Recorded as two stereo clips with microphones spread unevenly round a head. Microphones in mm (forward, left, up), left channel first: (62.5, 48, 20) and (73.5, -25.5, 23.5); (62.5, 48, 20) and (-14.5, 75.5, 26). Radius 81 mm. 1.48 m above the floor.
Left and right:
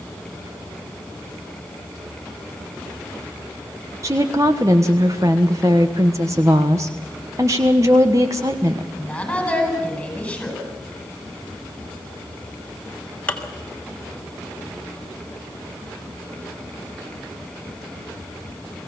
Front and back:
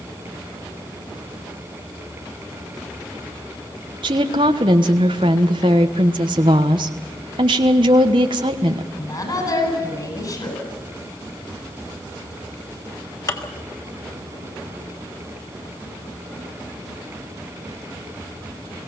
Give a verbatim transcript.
She had confidence in her friend, the fairy princess of Oz, and she enjoyed the excitement of none other than Amy Shirley.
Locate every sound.
4.0 s a woman speaking: 150° right, 1.2 m
8.9 s a woman speaking: 20° left, 9.5 m
13.3 s dishes clattering: 25° left, 3.5 m